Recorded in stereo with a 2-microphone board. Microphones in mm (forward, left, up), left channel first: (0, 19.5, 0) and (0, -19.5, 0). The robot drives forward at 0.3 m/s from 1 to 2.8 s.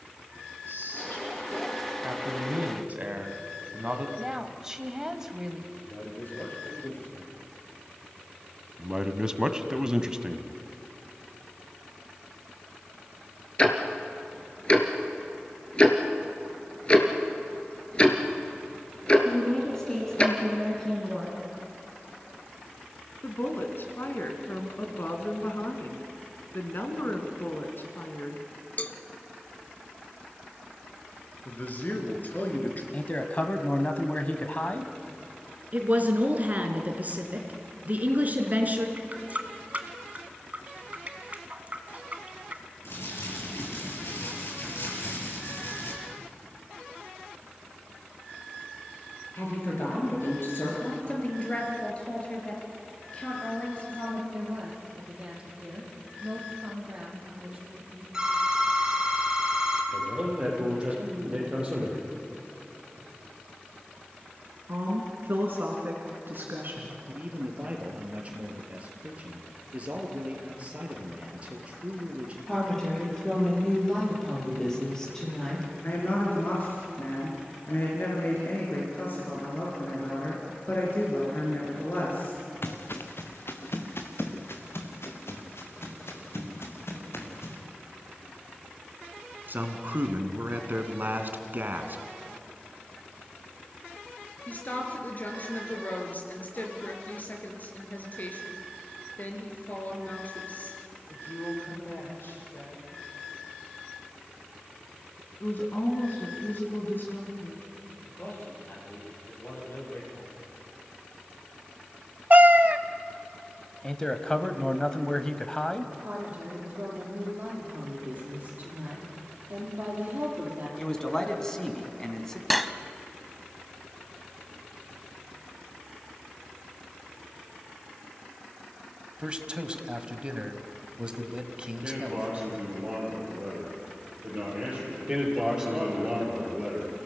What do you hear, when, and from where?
0.7 s whispering: 80° left, 9 m; by 1.9 s 75° left (ahead or behind), 9 m
2.0 s a man speaking: 40° right (ahead or behind), 2 m
4.2 s a woman speaking: 15° right (ahead or behind), 1.3 m
5.8 s a man speaking: 50° left (ahead or behind), 6 m
8.8 s a man speaking: 20° right (ahead or behind), 1.2 m
13.6 s ticking: 30° left (ahead or behind), 2 m
19.2 s a woman speaking: 10° left (ahead or behind), 3 m
23.2 s a woman speaking: 60° left (ahead or behind), 2.5 m
28.8 s a cowbell: 35° left (ahead or behind), 0.9 m
31.4 s a man speaking: 45° left (ahead or behind), 3.5 m
32.9 s a man speaking: 40° left (ahead or behind), 1.4 m
35.7 s a woman speaking: 40° right (ahead or behind), 2.5 m
39.0 s a running tap: 40° right (ahead or behind), 1.5 m
42.9 s crumpling: 75° left (ahead or behind), 6 m
49.4 s a woman speaking: 65° left (ahead or behind), 5 m
51.1 s a woman speaking: 30° left (ahead or behind), 4.5 m
54.3 s a woman speaking: 20° right (ahead or behind), 7 m
58.1 s a phone ringing: 15° right (ahead or behind), 4 m
59.9 s a man speaking: 25° right (ahead or behind), 7 m
64.7 s a woman speaking: 55° right (ahead or behind), 3 m
67.1 s a man speaking: 35° right (ahead or behind), 4 m
72.5 s a woman speaking: 15° left (ahead or behind), 6.5 m
75.8 s a woman speaking: 50° left (ahead or behind), 4 m
82.6 s footsteps: 65° left (ahead or behind), 1.6 m; by 87.6 s 85° left, 4.5 m
89.5 s a man speaking: 50° right (ahead or behind), 2 m
94.5 s a woman speaking: 45° left (ahead or behind), 3.5 m
101.1 s a woman speaking: 65° left (ahead or behind), 10 m
105.4 s a woman speaking: 55° left (ahead or behind), 3 m
108.1 s a man speaking: 60° left (ahead or behind), 8.5 m
112.3 s a cat meowing: 45° right (ahead or behind), 0.7 m
113.8 s a man speaking: 15° left (ahead or behind), 1.1 m
116.0 s a woman speaking: 40° right (ahead or behind), 7 m
120.8 s a man speaking: 15° left (ahead or behind), 2.5 m
122.5 s cutlery clinking: centre (ahead or behind), 0.8 m
129.2 s a man speaking: 25° right (ahead or behind), 1.5 m
131.8 s a man speaking: 30° right (ahead or behind), 8 m
135.1 s a man speaking: 20° right (ahead or behind), 5.5 m